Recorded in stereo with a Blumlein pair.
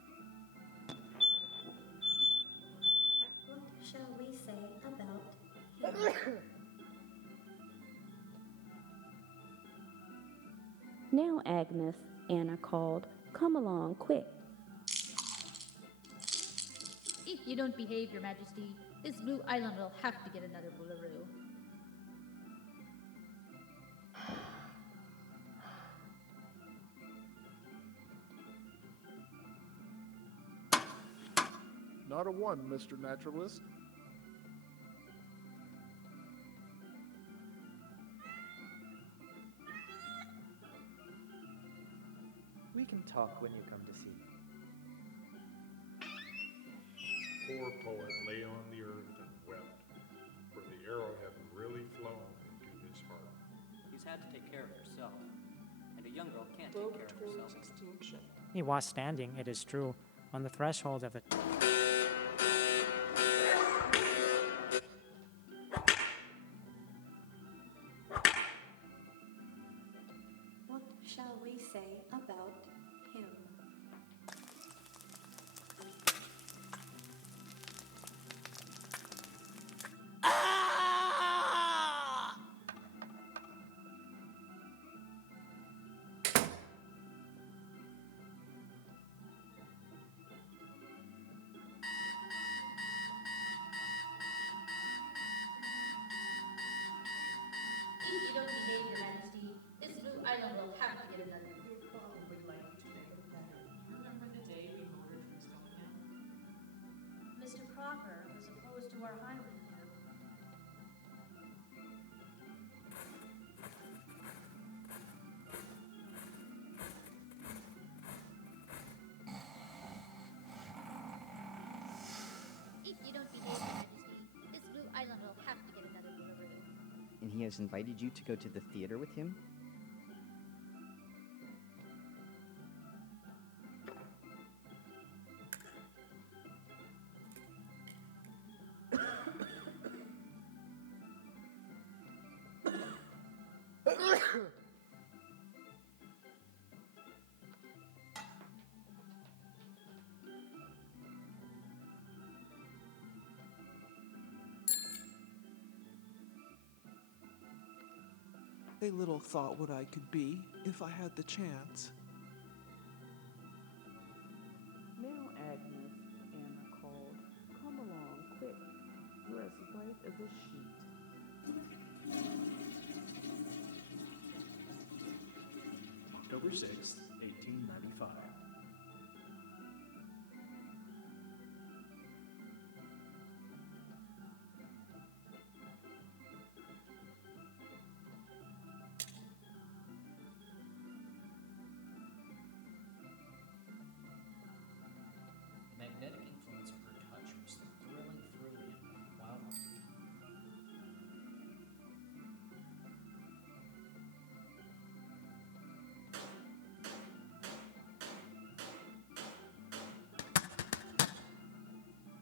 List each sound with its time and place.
0.9 s a fire alarm: straight ahead, 2.0 m
3.5 s a woman speaking: 50° left, 7 m
5.8 s a sneeze: 45° right, 0.6 m
11.1 s a woman speaking: 25° right, 0.6 m
14.9 s chewing: 10° right, 6.5 m
17.3 s a woman speaking: 25° left, 2.5 m
24.1 s breathing: 5° right, 6.5 m
30.7 s tapping: 10° left, 1.1 m
32.0 s a man speaking: 35° right, 0.9 m
38.2 s a cat meowing: 45° right, 2.5 m
42.7 s a man speaking: 70° right, 0.8 m
46.0 s a squeak: 10° left, 2.5 m
47.3 s a man speaking: 10° left, 6 m
53.9 s a man speaking: 45° left, 4.5 m
56.7 s a woman speaking: 25° right, 4.5 m
58.5 s a man speaking: 5° left, 0.5 m
61.3 s an alarm: 60° left, 0.9 m
63.8 s a crack: 25° left, 9 m
70.7 s a woman speaking: 55° right, 4 m
74.3 s frying: 10° left, 1.7 m
80.2 s a scream: straight ahead, 0.9 m
82.7 s knocking: 65° right, 2 m
86.2 s a door slam: 45° right, 1.6 m
91.8 s an alarm clock: 15° left, 9.5 m
98.0 s a woman speaking: 65° right, 8.5 m
101.6 s a woman speaking: 55° right, 7 m
103.8 s a woman speaking: 55° right, 9.5 m
107.4 s a woman speaking: 10° left, 9.5 m
112.9 s footsteps: 50° left, 5.5 m
119.3 s snoring: 10° right, 1.4 m
122.8 s a woman speaking: 65° right, 1.5 m
127.2 s a man speaking: 30° left, 0.5 m
133.9 s a thud: 25° left, 8 m
135.5 s a crack: 65° right, 3.5 m
138.9 s a cough: 65° right, 2.5 m
143.9 s a sneeze: 60° right, 0.5 m
148.2 s dishes clattering: 5° right, 4.5 m
154.7 s a bicycle bell: 40° left, 5.5 m
158.8 s a woman speaking: 50° left, 0.8 m
165.0 s a woman speaking: 40° left, 1.7 m
171.4 s a toilet flushing: 65° left, 2 m
176.1 s a man speaking: 65° left, 2.5 m
189.0 s a splash: 65° right, 2.5 m
195.7 s a man speaking: 15° right, 6.5 m
199.5 s a bicycle bell: 40° right, 10 m
206.1 s a gunshot: 45° right, 10 m
210.2 s a zipper: 55° left, 1.3 m